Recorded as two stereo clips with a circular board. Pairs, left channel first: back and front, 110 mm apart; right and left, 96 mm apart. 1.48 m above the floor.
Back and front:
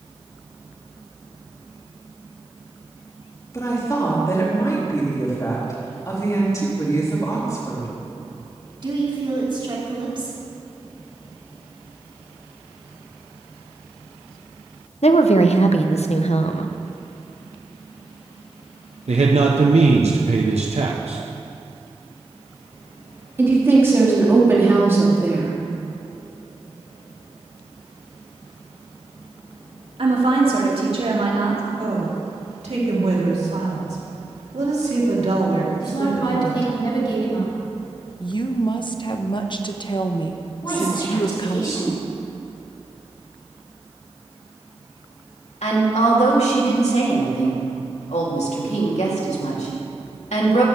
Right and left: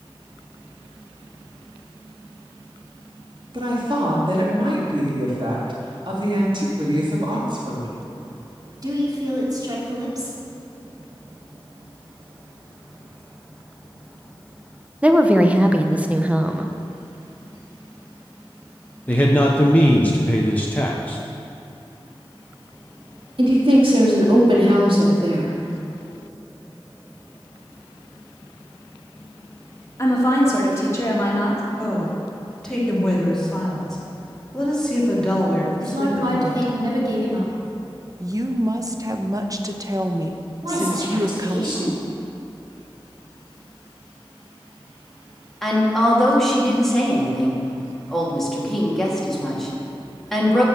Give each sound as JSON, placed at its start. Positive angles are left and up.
{"t": 3.5, "sound": "a woman speaking", "azimuth_deg": 120, "distance_m": 3.5}
{"t": 8.8, "sound": "a woman speaking", "azimuth_deg": 40, "distance_m": 3.0}
{"t": 15.0, "sound": "a woman speaking", "azimuth_deg": 165, "distance_m": 0.9}
{"t": 19.1, "sound": "a man speaking", "azimuth_deg": -15, "distance_m": 0.9}
{"t": 23.4, "sound": "a woman speaking", "azimuth_deg": 70, "distance_m": 3.0}
{"t": 30.0, "sound": "a woman speaking", "azimuth_deg": -30, "distance_m": 2.5}
{"t": 31.8, "sound": "a woman speaking", "azimuth_deg": -5, "distance_m": 3.5}
{"t": 35.8, "sound": "a woman speaking", "azimuth_deg": 135, "distance_m": 3.0}
{"t": 38.2, "sound": "a woman speaking", "azimuth_deg": 140, "distance_m": 0.9}
{"t": 40.6, "sound": "a woman speaking", "azimuth_deg": 135, "distance_m": 4.0}
{"t": 45.6, "sound": "a woman speaking", "azimuth_deg": -175, "distance_m": 2.5}